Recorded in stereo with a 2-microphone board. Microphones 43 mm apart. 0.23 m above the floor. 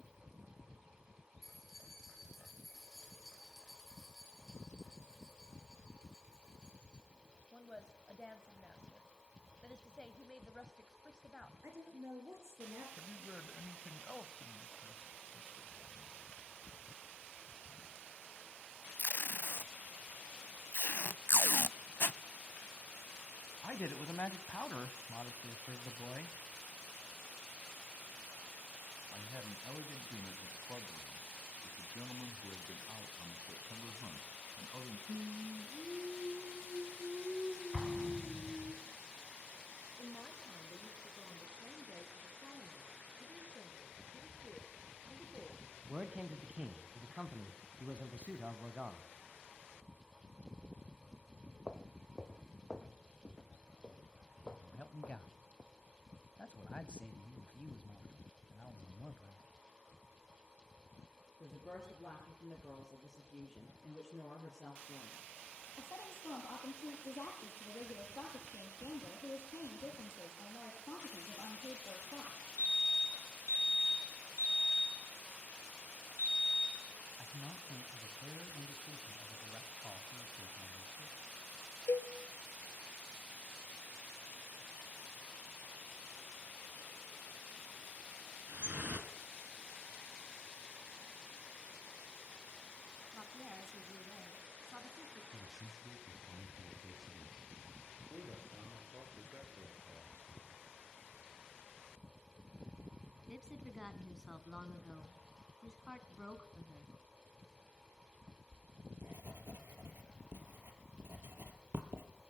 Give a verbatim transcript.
One was a dancing master. That is to say, he made the rustics frisk about. I don't know what's the matter. Have you read anything else in this text? I did it with a magic powder, modestly asserted the boy. I had an elegant dinner at the club room with a gentleman who had been out on the September hunt, and other In my time, they used to go on the same day to the farm, to the assembly, to the court, and the board. Word came to the king, to the company he was in pursuit of were gone. Help me God. That's what I'd say to you if you was my friend, and I was a murderer. There was a burst of laughter from the girls of this effusion, in which Nora herself joined. A sudden storm often proves disastrous to the regular stock exchange gambler who is paying differences on large quantities of unpaid for stock. I cannot think of a clearer indication of a direct call from the truth on this book. Pierre, as he drew away, saw the fifty. Insensible to calling for a fixed use. We got down a softly desperate call. Bibbs had forgotten himself long ago. His heart broke for her.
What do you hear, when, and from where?
1.4 s keys jangling: 5° right (ahead or behind), 9.5 m; by 7.1 s 20° right (ahead or behind), 5 m
7.5 s a woman speaking: 20° left (ahead or behind), 1.4 m
11.6 s a woman speaking: 75° right (ahead or behind), 6 m
13.0 s a man speaking: centre (ahead or behind), 1.1 m
19.0 s tape being pulled: 45° left (ahead or behind), 0.5 m
23.6 s a man speaking: 40° left (ahead or behind), 1.2 m
29.1 s a man speaking: 30° left (ahead or behind), 1.6 m
35.1 s singing: 10° right (ahead or behind), 4 m
37.7 s an explosion: 5° left (ahead or behind), 1.8 m
40.0 s a man speaking: 25° left (ahead or behind), 4.5 m
45.9 s a man speaking: 30° right (ahead or behind), 1.5 m
51.7 s footsteps: 5° right (ahead or behind), 2.5 m; by 55.6 s 45° left (ahead or behind), 2.5 m
54.6 s a man speaking: 25° left (ahead or behind), 1.3 m
61.4 s a woman speaking: 15° left (ahead or behind), 5 m
65.8 s a woman speaking: 60° left (ahead or behind), 6.5 m
72.6 s a fire alarm: 60° right (ahead or behind), 5.5 m
77.2 s a man speaking: 15° left (ahead or behind), 2.0 m
81.9 s a cowbell: 50° left (ahead or behind), 0.7 m
88.5 s dripping: 45° right (ahead or behind), 2.5 m
93.1 s a woman speaking: 5° left (ahead or behind), 2.5 m
95.3 s a man speaking: 5° left (ahead or behind), 2.0 m
98.1 s a man speaking: 70° right (ahead or behind), 5 m
103.3 s a woman speaking: 15° right (ahead or behind), 2.5 m
108.5 s writing: 55° right (ahead or behind), 3 m